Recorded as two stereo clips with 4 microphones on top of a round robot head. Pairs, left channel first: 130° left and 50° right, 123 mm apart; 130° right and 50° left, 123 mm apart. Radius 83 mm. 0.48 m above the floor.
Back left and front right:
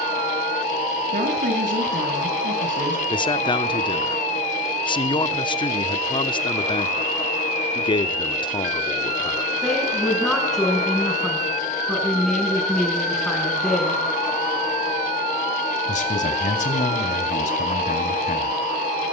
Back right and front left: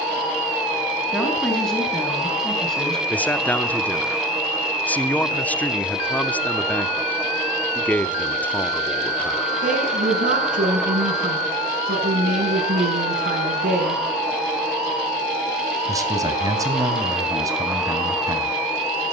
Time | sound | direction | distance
1.1 | a woman speaking | 45° right | 5 m
3.1 | a man speaking | 155° left | 1.1 m
9.6 | a woman speaking | 45° left | 6.5 m
15.9 | a man speaking | 110° left | 3.5 m